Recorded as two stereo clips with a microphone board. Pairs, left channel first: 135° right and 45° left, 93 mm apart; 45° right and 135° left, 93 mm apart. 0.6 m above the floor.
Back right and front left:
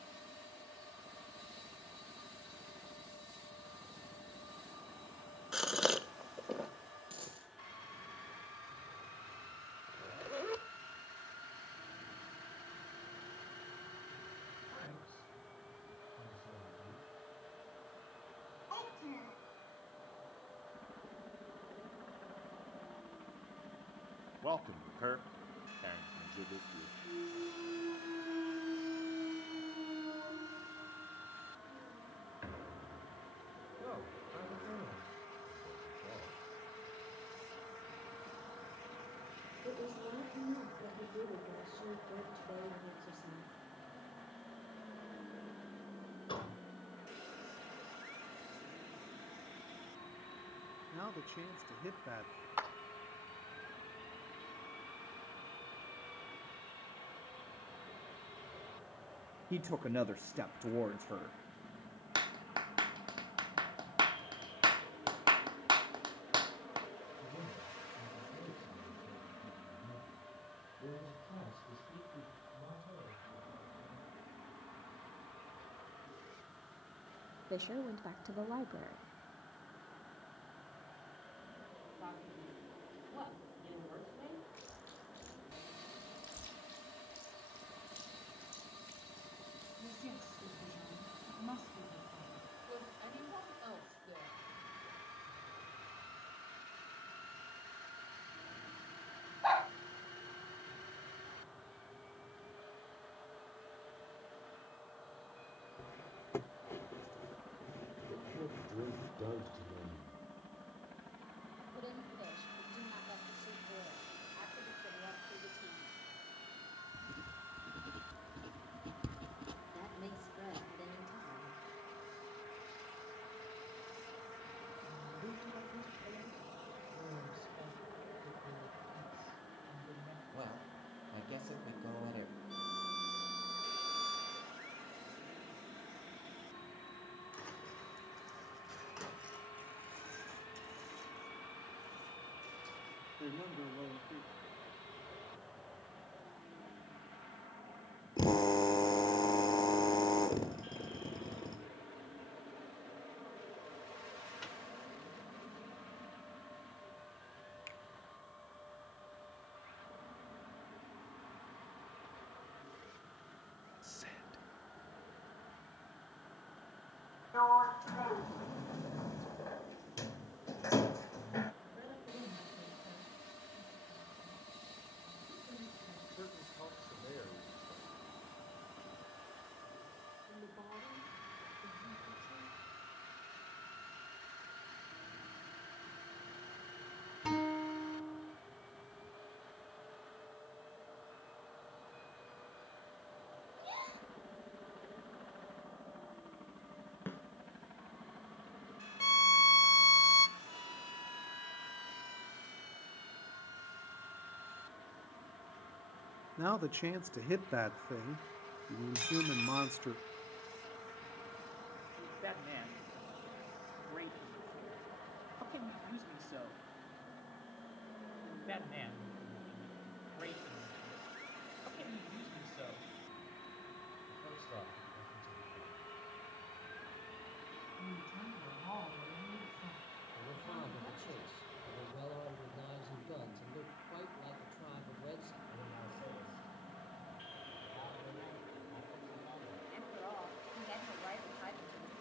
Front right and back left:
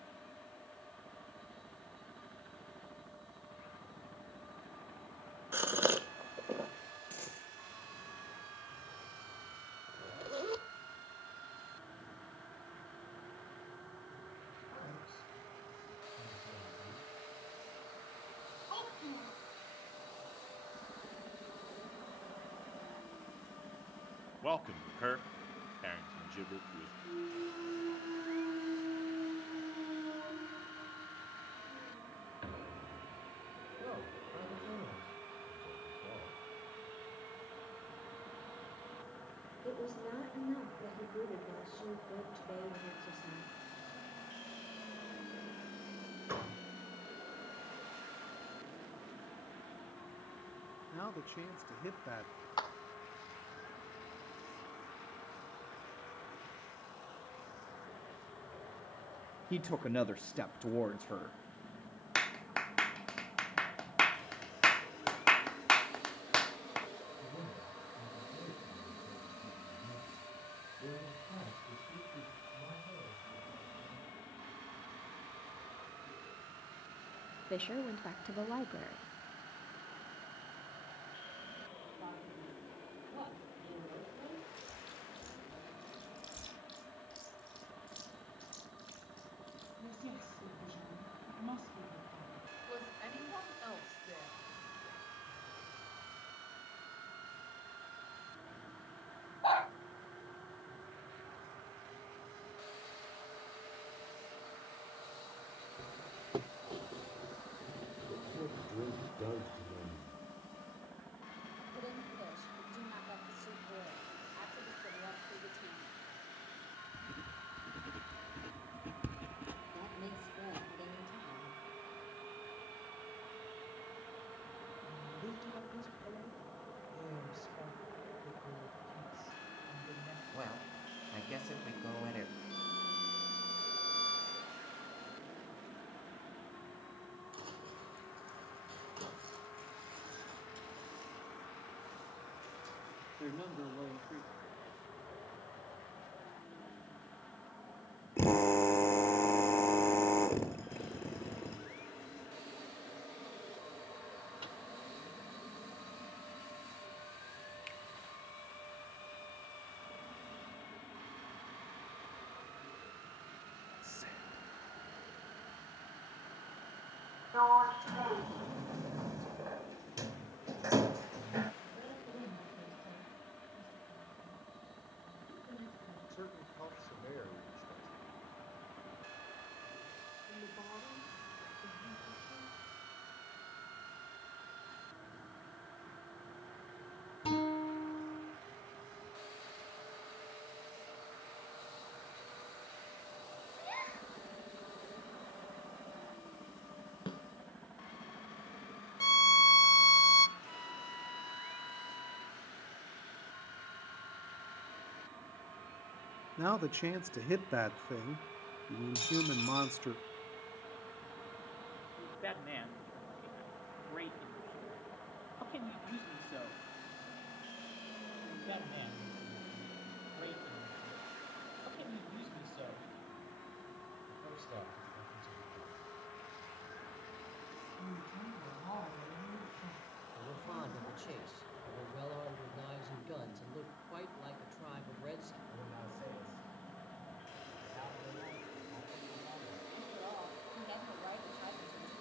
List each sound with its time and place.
5.5 s a gasp: 120° left, 1.1 m
7.1 s a dropped coin: 30° left, 4.5 m
9.9 s a zipper: 115° left, 0.9 m
14.7 s a man speaking: 60° right, 6.5 m
18.7 s a child speaking: 75° right, 3.5 m
24.4 s a man speaking: 40° left, 0.8 m
27.1 s a clunk: 100° left, 1.1 m
33.8 s a man speaking: 115° left, 2.5 m
39.6 s a woman speaking: 35° left, 2 m
46.3 s a door slam: 160° right, 5 m
50.9 s a man speaking: straight ahead, 0.7 m
52.6 s a clap: 20° right, 1.8 m
59.5 s a man speaking: 15° left, 0.7 m
62.1 s a clap: 35° left, 0.9 m
67.2 s a man speaking: 110° right, 8 m
72.5 s a man speaking: 30° left, 6 m
77.5 s a woman speaking: 25° left, 0.8 m
82.0 s a man speaking: 120° left, 5.5 m
84.5 s chewing: 70° right, 7.5 m
89.8 s a woman speaking: 110° left, 5 m
92.7 s a woman speaking: 45° left, 3 m
99.4 s a dog barking: 40° right, 5 m
105.8 s cutlery clinking: 165° left, 0.8 m
108.1 s a man speaking: 80° left, 2 m
111.7 s a woman speaking: 85° left, 3 m
116.9 s writing: 65° left, 0.8 m
119.7 s a woman speaking: 130° left, 2 m
124.9 s a woman speaking: 45° left, 3.5 m
130.3 s a man speaking: 55° left, 2.5 m
132.5 s a violin: 45° right, 2.5 m
137.3 s footsteps: 150° left, 2.5 m; by 142.9 s 85° left, 3.5 m
143.2 s a man speaking: 75° left, 1.4 m
148.2 s a drill: 105° right, 2 m
154.4 s a microwave: 135° left, 1.6 m
157.7 s a finger snap: 120° right, 1.0 m
163.8 s whispering: 130° left, 0.8 m
167.3 s a sliding door: straight behind, 0.6 m
171.6 s a woman speaking: 100° left, 10 m
176.1 s a man speaking: 95° right, 2 m
180.3 s a woman speaking: 25° left, 2.5 m
187.2 s a guitar: 40° right, 5 m
193.6 s a gasp: 30° left, 1.9 m
197.1 s a snare drum: 70° right, 1.1 m
199.0 s a violin: 90° right, 0.6 m
200.4 s a trumpet: 55° left, 10 m
206.4 s a man speaking: 90° left, 0.6 m
208.9 s dishes clattering: 30° right, 2.5 m
212.0 s a man speaking: 10° left, 1.5 m
218.2 s a man speaking: 145° left, 3 m
224.1 s a man speaking: 150° left, 3 m
227.8 s a woman speaking: 65° right, 5.5 m
230.2 s a man speaking: 140° right, 3 m
235.5 s a man speaking: 165° right, 5 m
239.7 s a woman speaking: 150° left, 3 m